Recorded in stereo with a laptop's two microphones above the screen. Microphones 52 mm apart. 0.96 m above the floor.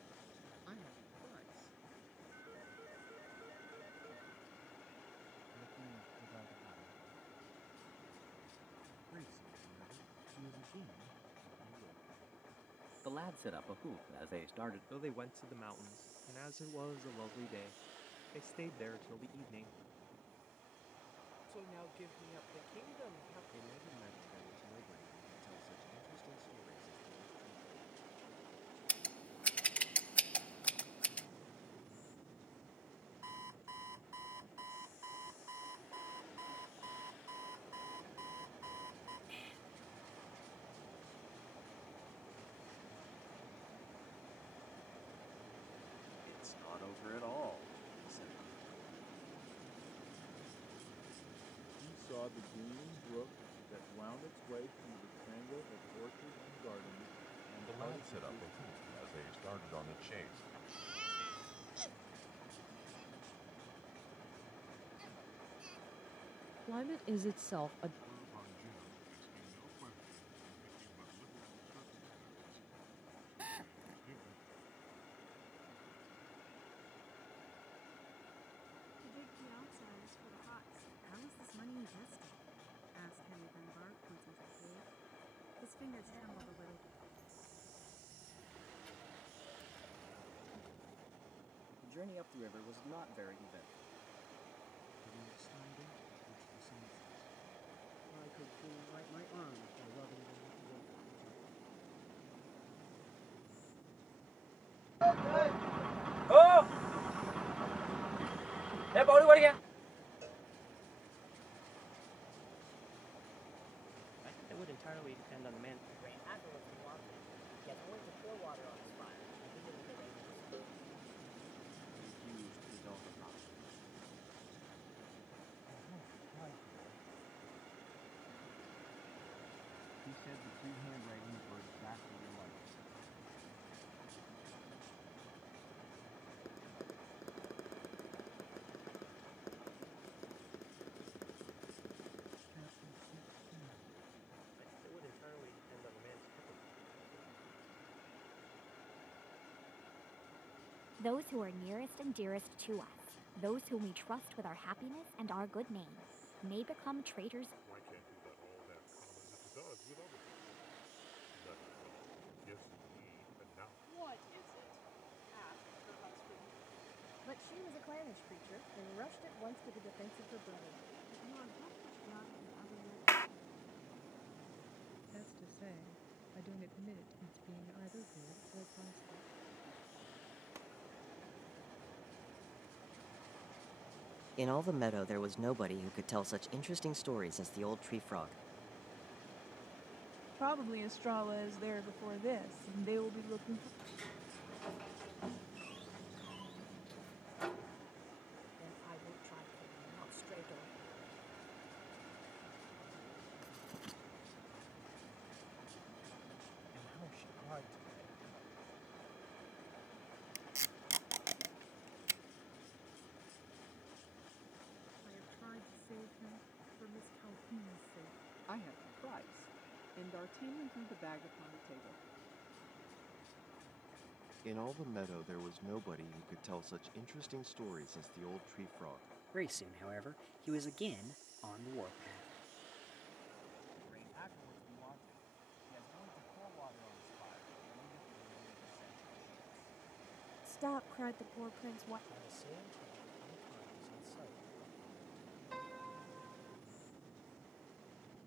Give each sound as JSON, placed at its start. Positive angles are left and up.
{"t": 0.7, "sound": "a woman speaking", "side_deg": -10}
{"t": 2.3, "sound": "a phone ringing", "side_deg": -55}
{"t": 5.5, "sound": "a man speaking", "side_deg": -15}
{"t": 9.1, "sound": "a man speaking", "side_deg": -65}
{"t": 13.0, "sound": "a man speaking", "side_deg": -35}
{"t": 14.9, "sound": "a man speaking", "side_deg": 20}
{"t": 21.5, "sound": "a woman speaking", "side_deg": 0}
{"t": 23.5, "sound": "a man speaking", "side_deg": 5}
{"t": 28.9, "sound": "scissors", "side_deg": 25}
{"t": 33.2, "sound": "an alarm clock", "side_deg": -65}
{"t": 39.3, "sound": "whispering", "side_deg": 0}
{"t": 46.3, "sound": "a man speaking", "side_deg": 65}
{"t": 51.8, "sound": "a man speaking", "side_deg": 45}
{"t": 57.7, "sound": "a man speaking", "side_deg": -15}
{"t": 60.7, "sound": "a baby crying", "side_deg": -20}
{"t": 66.7, "sound": "a woman speaking", "side_deg": -20}
{"t": 68.0, "sound": "a man speaking", "side_deg": -30}
{"t": 73.4, "sound": "a drill", "side_deg": -30}
{"t": 79.0, "sound": "a woman speaking", "side_deg": 60}
{"t": 81.0, "sound": "a woman speaking", "side_deg": 50}
{"t": 85.8, "sound": "a child speaking", "side_deg": 10}
{"t": 91.8, "sound": "a man speaking", "side_deg": -70}
{"t": 95.0, "sound": "a man speaking", "side_deg": 10}
{"t": 98.1, "sound": "a man speaking", "side_deg": 70}
{"t": 105.0, "sound": "a shout", "side_deg": -15}
{"t": 110.2, "sound": "a cowbell", "side_deg": -65}
{"t": 114.2, "sound": "a man speaking", "side_deg": 20}
{"t": 115.9, "sound": "a man speaking", "side_deg": 35}
{"t": 120.5, "sound": "a cowbell", "side_deg": -40}
{"t": 122.0, "sound": "a man speaking", "side_deg": -15}
{"t": 125.7, "sound": "a man speaking", "side_deg": 55}
{"t": 130.1, "sound": "a man speaking", "side_deg": 35}
{"t": 136.4, "sound": "tapping", "side_deg": 90}
{"t": 142.5, "sound": "a man speaking", "side_deg": -60}
{"t": 144.6, "sound": "a man speaking", "side_deg": 50}
{"t": 151.0, "sound": "a woman speaking", "side_deg": -30}
{"t": 157.7, "sound": "a man speaking", "side_deg": 50}
{"t": 163.9, "sound": "a woman speaking", "side_deg": 65}
{"t": 167.2, "sound": "a woman speaking", "side_deg": 55}
{"t": 171.1, "sound": "a woman speaking", "side_deg": 45}
{"t": 173.1, "sound": "a clap", "side_deg": 70}
{"t": 175.1, "sound": "a woman speaking", "side_deg": -20}
{"t": 180.6, "sound": "a pop", "side_deg": -75}
{"t": 184.4, "sound": "a man speaking", "side_deg": -10}
{"t": 190.4, "sound": "a woman speaking", "side_deg": -80}
{"t": 193.8, "sound": "a sliding door", "side_deg": 10}
{"t": 198.6, "sound": "a woman speaking", "side_deg": -45}
{"t": 203.4, "sound": "writing", "side_deg": -10}
{"t": 206.7, "sound": "a man speaking", "side_deg": -10}
{"t": 210.3, "sound": "tape being pulled", "side_deg": -65}
{"t": 215.1, "sound": "a woman speaking", "side_deg": 40}
{"t": 218.5, "sound": "a woman speaking", "side_deg": 45}
{"t": 224.4, "sound": "a man speaking", "side_deg": -20}
{"t": 229.3, "sound": "a man speaking", "side_deg": 0}
{"t": 233.8, "sound": "a man speaking", "side_deg": 65}
{"t": 240.4, "sound": "a woman speaking", "side_deg": 75}
{"t": 242.1, "sound": "a man speaking", "side_deg": 0}
{"t": 245.5, "sound": "a piano", "side_deg": 5}